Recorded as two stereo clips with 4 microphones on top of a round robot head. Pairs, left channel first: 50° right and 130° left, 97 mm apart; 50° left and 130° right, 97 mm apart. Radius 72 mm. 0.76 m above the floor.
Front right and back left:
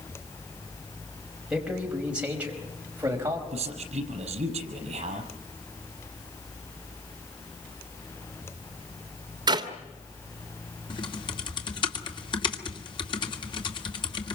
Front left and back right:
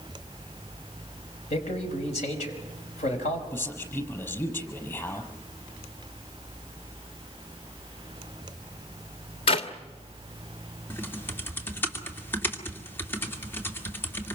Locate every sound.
1.5 s a man speaking: 45° left, 5 m; by 3.4 s 60° left, 5 m
3.5 s a man speaking: 120° left, 5.5 m
9.5 s a clap: 80° left, 1.8 m
10.9 s typing on a keyboard: 15° right, 2.5 m